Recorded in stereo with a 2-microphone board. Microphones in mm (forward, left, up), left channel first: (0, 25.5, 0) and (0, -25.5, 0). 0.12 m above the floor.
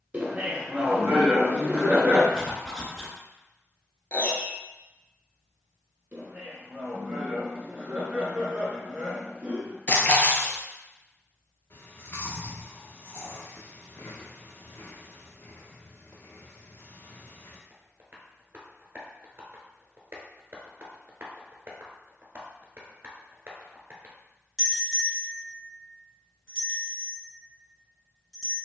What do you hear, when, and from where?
0.1 s laughter: 30° right (ahead or behind), 1.3 m
2.3 s a zipper: 5° left (ahead or behind), 1.8 m
4.1 s a piano: 35° left (ahead or behind), 0.5 m
6.1 s laughter: 30° right (ahead or behind), 1.5 m
9.9 s a splash: 40° left (ahead or behind), 0.7 m
11.7 s chewing: 55° left (ahead or behind), 1.8 m
17.7 s tapping: 40° right (ahead or behind), 1.0 m
24.6 s a doorbell: 15° left (ahead or behind), 1.8 m